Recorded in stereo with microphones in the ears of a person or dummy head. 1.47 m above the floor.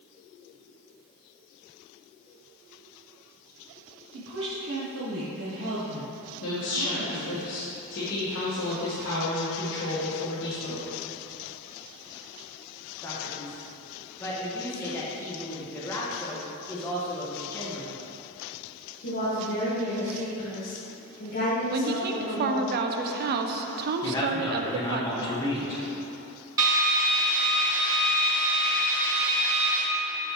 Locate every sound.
4.1 s a woman speaking: 75° right (ahead or behind), 1.1 m
6.4 s a woman speaking: 80° left, 1.4 m
13.0 s a man speaking: 10° left (ahead or behind), 1.5 m
19.0 s a woman speaking: 50° left (ahead or behind), 1.7 m
21.7 s a woman speaking: 50° right (ahead or behind), 0.5 m
24.0 s a man speaking: 20° left (ahead or behind), 1.8 m
26.6 s a drill: 20° right (ahead or behind), 1.6 m